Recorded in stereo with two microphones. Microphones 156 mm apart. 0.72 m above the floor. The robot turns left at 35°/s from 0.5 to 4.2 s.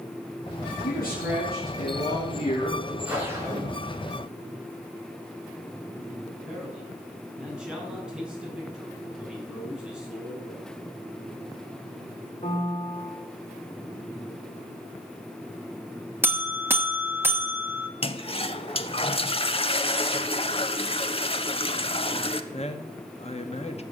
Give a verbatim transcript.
Peter scratched a long ear. Verily, man shall not taste the victory till he throws his sword away. That, I imagine.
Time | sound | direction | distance
0.8 | a man speaking | 100° left | 7 m
3.1 | a whoosh | 10° right | 7 m
6.4 | a man speaking | 5° right (ahead or behind) | 5.5 m
12.4 | a piano | 50° left (ahead or behind) | 3 m
16.2 | a buzzer | 15° right (ahead or behind) | 1.1 m
18.0 | a toilet flushing | 40° left (ahead or behind) | 0.7 m
22.5 | a man speaking | 45° left (ahead or behind) | 1.1 m